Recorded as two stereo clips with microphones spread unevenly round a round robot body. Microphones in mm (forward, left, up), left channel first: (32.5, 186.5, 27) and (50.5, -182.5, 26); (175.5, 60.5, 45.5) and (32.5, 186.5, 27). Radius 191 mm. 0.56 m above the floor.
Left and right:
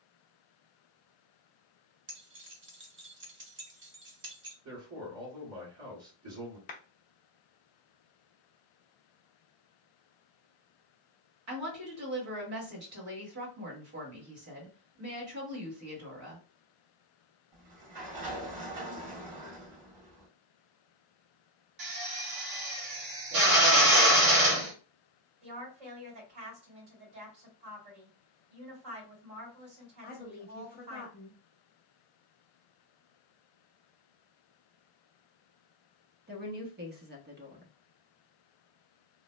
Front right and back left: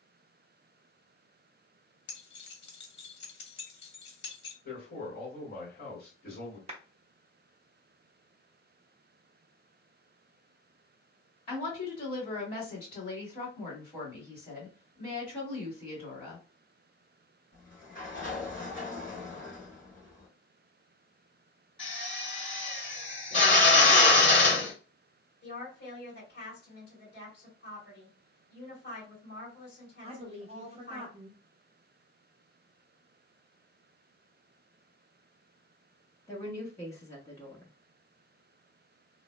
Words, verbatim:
Therefore, although my house is only... "I want you to deliver a message to Lady Throckmorton for me," he said. "May I trouble you, Theodora?" The art failure that cast him into the depths of poverty, unified with marvelous intensity. I believe you've forgotten. There were new faces at the door.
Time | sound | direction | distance
2.1 | keys jangling | 30° right | 1.0 m
4.7 | a man speaking | 70° right | 1.6 m
6.7 | a clap | 145° left | 0.6 m
11.5 | a woman speaking | 105° right | 1.6 m
17.5 | a sliding door | 105° right | 1.4 m
21.8 | a drill | 110° right | 1.4 m
25.4 | a woman speaking | 90° right | 2 m
30.0 | a woman speaking | 140° left | 0.7 m
36.3 | a woman speaking | 115° right | 0.7 m